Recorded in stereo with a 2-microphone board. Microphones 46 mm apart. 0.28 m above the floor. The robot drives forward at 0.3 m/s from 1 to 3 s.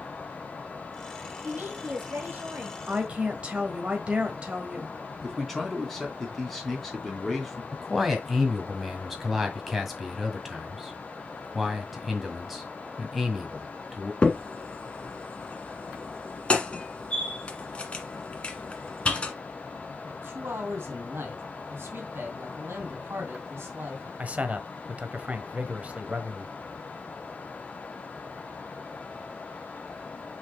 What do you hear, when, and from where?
1.4 s a woman speaking: 45° right (ahead or behind), 2.0 m
2.9 s a woman speaking: 25° right (ahead or behind), 1.2 m
5.2 s a man speaking: 5° left (ahead or behind), 3 m
7.7 s a man speaking: centre (ahead or behind), 1.7 m
14.2 s a crack: 25° left (ahead or behind), 1.4 m
20.1 s a man speaking: 60° right (ahead or behind), 2 m
24.2 s a man speaking: 30° right (ahead or behind), 1.0 m